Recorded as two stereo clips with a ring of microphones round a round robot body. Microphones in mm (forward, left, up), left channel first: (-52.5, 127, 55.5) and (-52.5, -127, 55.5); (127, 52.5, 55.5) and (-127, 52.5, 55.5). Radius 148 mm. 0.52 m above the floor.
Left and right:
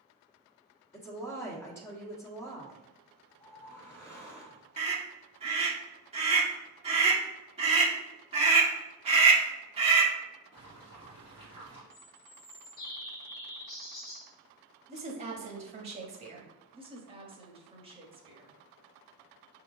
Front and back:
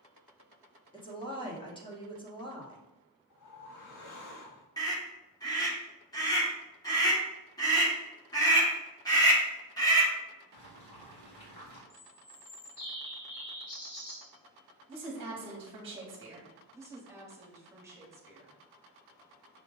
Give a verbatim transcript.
It's a lie. I tell you it's a lie. This is absent from Shakespeare. This is absent from Shakespeare.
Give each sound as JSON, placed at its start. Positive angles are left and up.
{"t": 0.9, "sound": "a woman speaking", "azimuth_deg": 30, "distance_m": 1.2}
{"t": 3.3, "sound": "a whoosh", "azimuth_deg": 10, "distance_m": 0.8}
{"t": 4.8, "sound": "a scream", "azimuth_deg": -60, "distance_m": 1.0}
{"t": 10.5, "sound": "boiling", "azimuth_deg": -20, "distance_m": 1.9}
{"t": 11.9, "sound": "a bird", "azimuth_deg": 40, "distance_m": 2.0}
{"t": 14.9, "sound": "a woman speaking", "azimuth_deg": -120, "distance_m": 1.0}
{"t": 16.7, "sound": "a woman speaking", "azimuth_deg": -120, "distance_m": 1.1}